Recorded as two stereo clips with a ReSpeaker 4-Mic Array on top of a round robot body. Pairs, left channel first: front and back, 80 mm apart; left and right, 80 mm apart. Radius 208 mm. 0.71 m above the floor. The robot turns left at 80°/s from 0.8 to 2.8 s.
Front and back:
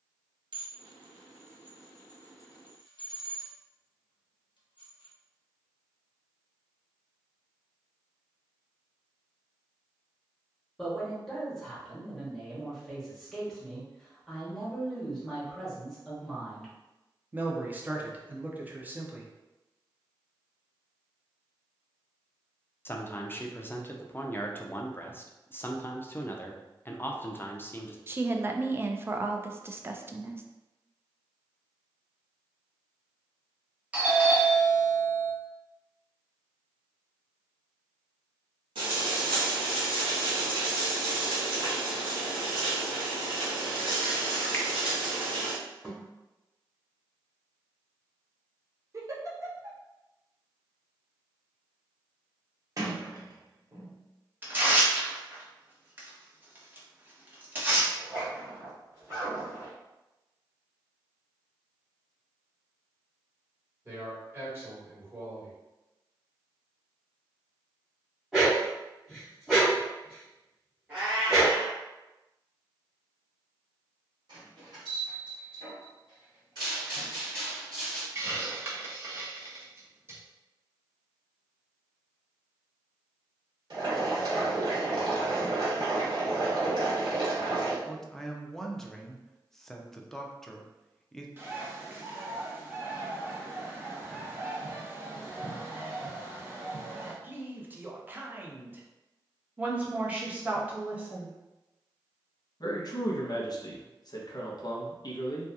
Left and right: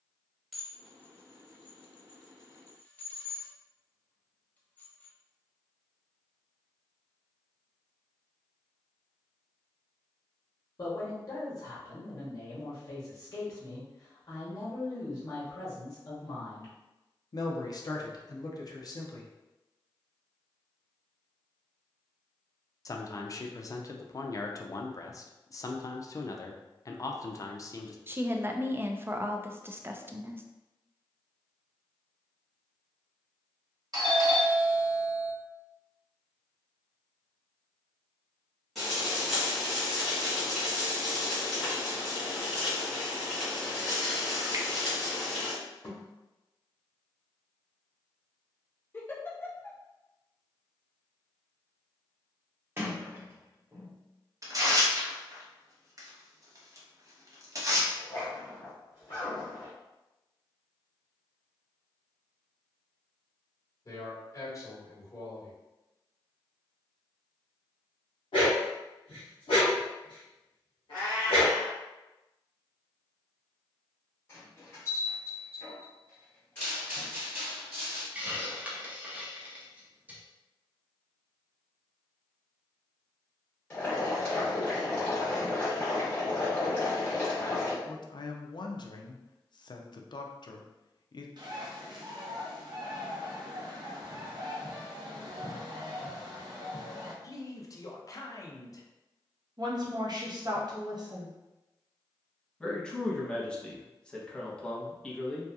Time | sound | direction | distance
0.5 | dishes clattering | straight behind | 0.6 m
10.8 | a man speaking | 85° left | 1.1 m
17.3 | a man speaking | 115° left | 0.6 m
22.9 | a man speaking | 55° left | 0.5 m
28.1 | a woman speaking | 140° right | 0.5 m
33.9 | a doorbell | 110° right | 1.4 m
38.8 | frying | 175° left | 0.8 m
44.5 | a finger snap | 55° right | 0.7 m
45.8 | a thud | 100° left | 1.2 m
48.9 | a giggle | 145° left | 0.8 m
52.8 | a sliding door | 145° right | 1.1 m
54.4 | tearing paper | 120° right | 1.0 m
58.0 | a zipper | 125° left | 0.6 m
63.9 | a man speaking | 125° left | 1.6 m
68.3 | a dog barking | 95° left | 1.1 m
70.9 | a cat meowing | 105° left | 1.2 m
74.3 | a bell | 150° left | 0.6 m
76.5 | footsteps | 155° left | 0.9 m
78.2 | a hiss | 150° right | 1.1 m
83.7 | boiling | 155° left | 1.5 m
87.8 | a man speaking | 85° left | 0.6 m
91.4 | a bird | 120° right | 0.7 m
97.2 | a man speaking | 120° left | 0.7 m
99.6 | a woman speaking | 115° right | 1.0 m
102.6 | a man speaking | 15° left | 0.9 m